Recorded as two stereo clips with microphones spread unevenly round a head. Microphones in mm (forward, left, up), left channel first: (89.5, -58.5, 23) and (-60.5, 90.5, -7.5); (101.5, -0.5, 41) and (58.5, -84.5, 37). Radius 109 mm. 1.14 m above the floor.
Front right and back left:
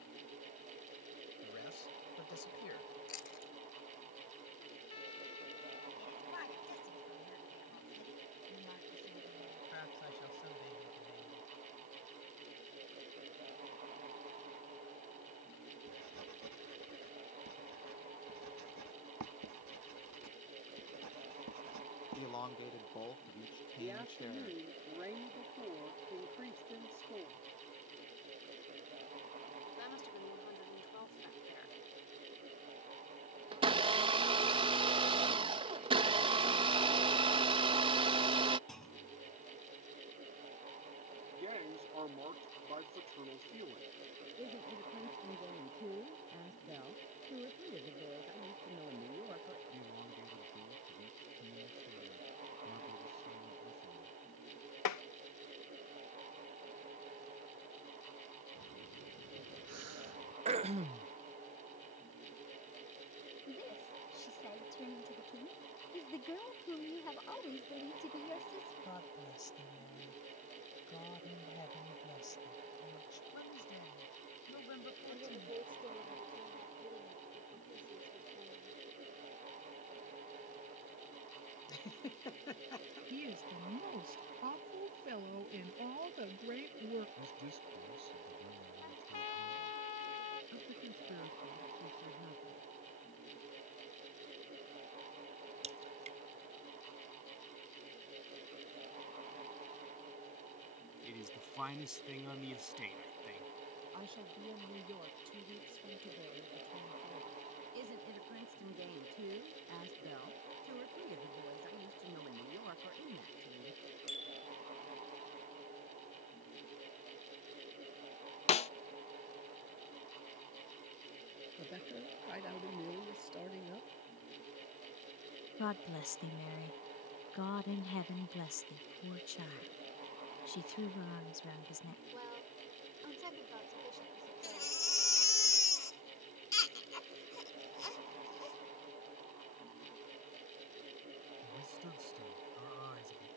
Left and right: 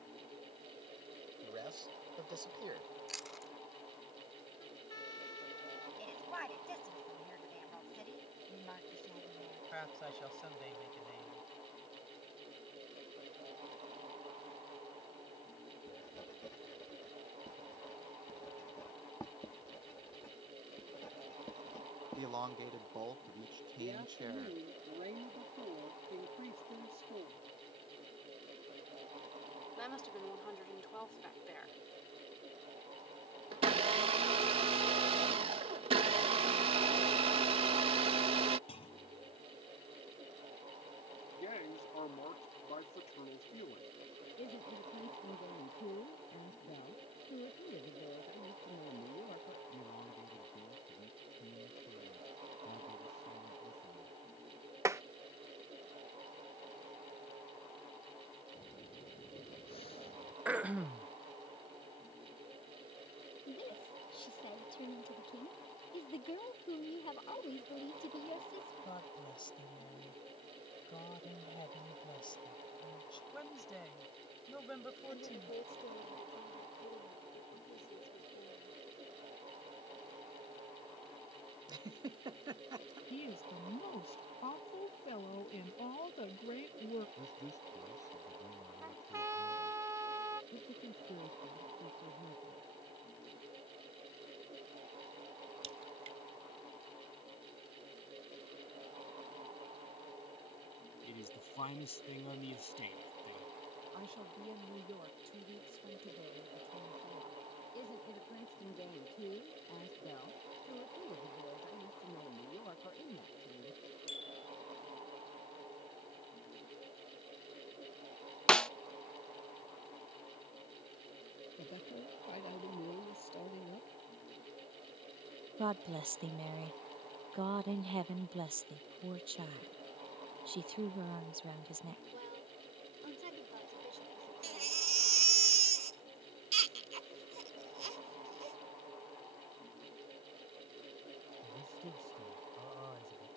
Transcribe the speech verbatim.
The rest have disappeared. It is quite a distance from here to the Emerald City, remarked the Shaggy Man. Perhaps I shall someday make a name. The elongated bulk of each cane chair. The afternoon, rain before, increased in score. That must have been one hundred twelfth back there. Gangs are marked by fraternal feeling. Isn't it a Princeton gang, too? Asked Belle. Two or three of the boys I used to know in New York are... The elongated bulk of each cane chair. Nobody was seen listening. This, she said, turning to the king, is the girl whom you have always believed to be your sister. God bless thee, Mary. God in heaven bless thee. March Wednesday, November fourteenth. Under the gold stone, the king had hidden it before Theseus was born. He is the most awful fellow in all the great world. This discourse of the bringing her to a kingdom. Of the conspiracy, he said nothing. It is the finest thing on the estate, I think. I shall be in New York two weeks from today, the twenty-fourth. Isn't it a Princeton game, too? Asked Belle. Two or three of the boys I used to know in New York are in that team. Rebecca, cried out Amelia, starting up. God bless thee, Mary. God in heaven bless thee, poor child. She threw her arms round his neck. Well, on second thoughts, a bishop is a good... We stood still, our eyes at the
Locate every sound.
1.4 s a man speaking: 75° right
3.1 s chewing: 25° right
4.6 s a trumpet: 20° left
6.0 s a woman speaking: 15° right
9.7 s a man speaking: 20° right
15.9 s writing: 140° left
22.1 s a man speaking: 115° right
23.8 s a woman speaking: 145° right
29.8 s a woman speaking: 15° right
33.5 s a blender: 155° right
38.7 s a clunk: 45° left
41.4 s a man speaking: 75° left
44.4 s a woman speaking: 60° left
49.7 s a man speaking: 90° left
54.9 s tapping: 60° right
58.5 s breathing: 120° left
60.5 s throat clearing: 175° left
63.5 s a woman speaking: 35° left
68.8 s a woman speaking: 30° left
73.3 s a woman speaking: 30° right
75.1 s a woman speaking: 65° left
81.7 s a giggle: 100° right
83.1 s a woman speaking: 90° left
87.2 s a man speaking: 140° left
88.8 s a trumpet: 55° right
90.5 s a woman speaking: 115° left
95.6 s a crack: 160° right
101.0 s a man speaking: 50° left
103.9 s a woman speaking: 160° right
107.7 s a woman speaking: 120° left
114.1 s a bicycle bell: 45° left
118.5 s a snare drum: 10° right
121.6 s a woman speaking: 50° left
125.6 s a woman speaking: 85° right
132.1 s a woman speaking: 150° right
134.4 s a baby crying: 120° right
141.4 s a man speaking: 170° left